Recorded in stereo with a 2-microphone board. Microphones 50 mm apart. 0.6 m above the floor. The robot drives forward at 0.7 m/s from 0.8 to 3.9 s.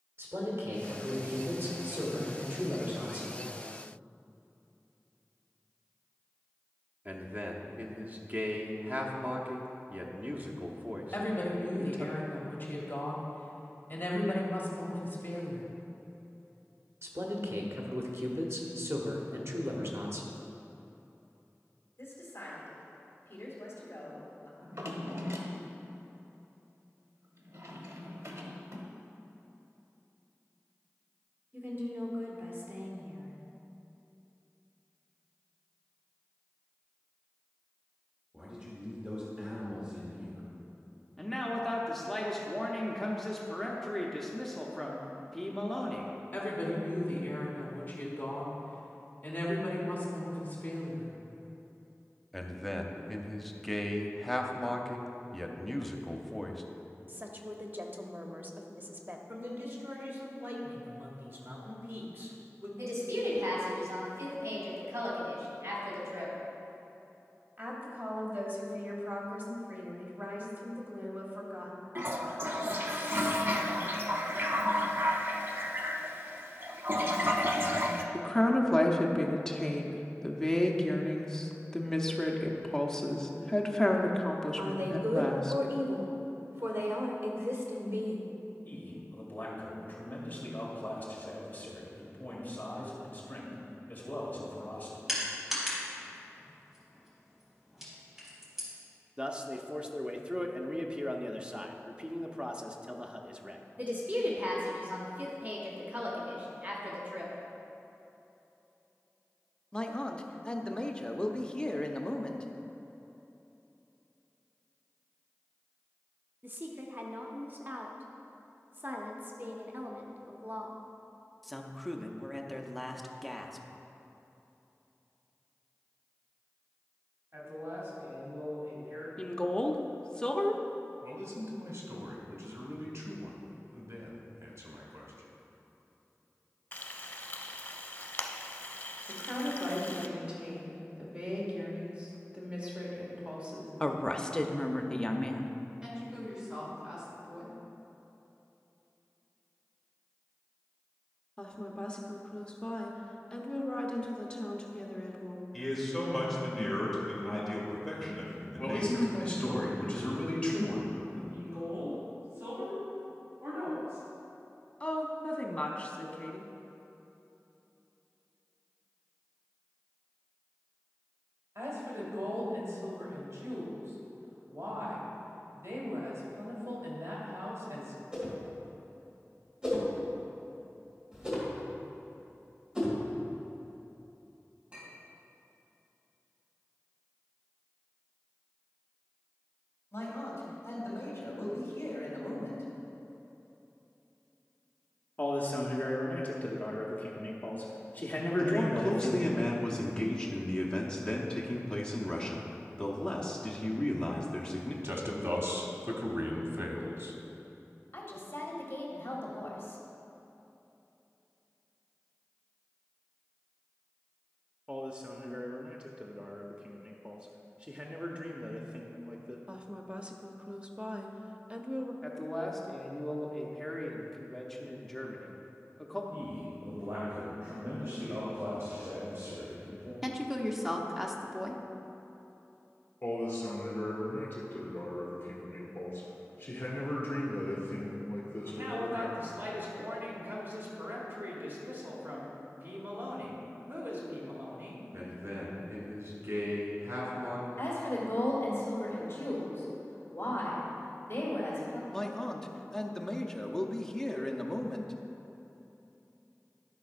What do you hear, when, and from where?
0.2 s a man speaking: 60° right (ahead or behind), 2.5 m; by 3.3 s 35° right (ahead or behind), 3 m
7.0 s a man speaking: 35° right (ahead or behind), 0.9 m
11.1 s a woman speaking: 45° left (ahead or behind), 1.4 m
17.0 s a man speaking: 55° right (ahead or behind), 1.0 m
22.0 s a woman speaking: 55° left (ahead or behind), 2.5 m
24.6 s a drawer: 75° right (ahead or behind), 1.0 m
31.5 s a woman speaking: 45° right (ahead or behind), 1.8 m
38.3 s a man speaking: 20° right (ahead or behind), 1.4 m
41.2 s a man speaking: 5° left (ahead or behind), 0.8 m
46.3 s a woman speaking: 35° left (ahead or behind), 1.9 m
52.3 s a man speaking: 5° left (ahead or behind), 0.7 m
57.1 s a woman speaking: 40° right (ahead or behind), 0.7 m
59.3 s a man speaking: 50° right (ahead or behind), 1.8 m
62.8 s a woman speaking: 75° right (ahead or behind), 3 m
67.6 s a woman speaking: 35° right (ahead or behind), 1.4 m
72.0 s a toilet flushing: 50° right (ahead or behind), 0.7 m
78.1 s a woman speaking: 10° left (ahead or behind), 0.7 m
84.6 s a woman speaking: 65° right (ahead or behind), 1.7 m
88.7 s a man speaking: 35° left (ahead or behind), 2.0 m
95.1 s crushing: 10° right (ahead or behind), 3 m
99.2 s a man speaking: 20° right (ahead or behind), 0.6 m
103.8 s a woman speaking: 35° right (ahead or behind), 1.0 m
109.7 s a man speaking: 20° left (ahead or behind), 0.5 m
116.4 s a woman speaking: 40° right (ahead or behind), 0.7 m
121.4 s a man speaking: centre (ahead or behind), 0.7 m
127.3 s a man speaking: 60° right (ahead or behind), 3 m
129.2 s a woman speaking: 20° left (ahead or behind), 0.6 m
131.0 s a man speaking: 70° right (ahead or behind), 1.9 m
136.7 s frying: 40° left (ahead or behind), 0.6 m
139.1 s a woman speaking: 25° right (ahead or behind), 2 m
143.8 s a woman speaking: 15° left (ahead or behind), 0.6 m
145.8 s a woman speaking: 15° right (ahead or behind), 2 m
151.4 s a woman speaking: 20° left (ahead or behind), 0.9 m
155.5 s a man speaking: 5° left (ahead or behind), 2 m
158.6 s a man speaking: 20° left (ahead or behind), 2.5 m
161.3 s a woman speaking: 65° right (ahead or behind), 3 m
164.8 s a woman speaking: 30° left (ahead or behind), 0.8 m
171.6 s a woman speaking: 70° right (ahead or behind), 2.5 m
178.1 s a whoosh: 20° right (ahead or behind), 3 m
184.7 s a clink: 25° right (ahead or behind), 3 m
189.9 s a man speaking: 60° left (ahead or behind), 2 m
195.2 s a man speaking: 35° left (ahead or behind), 1.0 m
198.4 s a man speaking: 20° left (ahead or behind), 0.9 m
204.8 s a man speaking: 55° right (ahead or behind), 1.2 m
207.9 s a woman speaking: 55° left (ahead or behind), 1.5 m
214.7 s a man speaking: 20° right (ahead or behind), 0.6 m
219.5 s a woman speaking: 20° right (ahead or behind), 0.6 m
222.0 s a man speaking: 5° left (ahead or behind), 0.8 m
226.1 s a man speaking: 65° right (ahead or behind), 2.5 m
230.0 s a woman speaking: 5° right (ahead or behind), 0.8 m
233.0 s a man speaking: 45° left (ahead or behind), 1.6 m
238.4 s a man speaking: 50° right (ahead or behind), 2 m
244.9 s a man speaking: 60° right (ahead or behind), 2.5 m
247.6 s a woman speaking: 55° left (ahead or behind), 2.5 m
251.9 s a man speaking: 10° left (ahead or behind), 0.6 m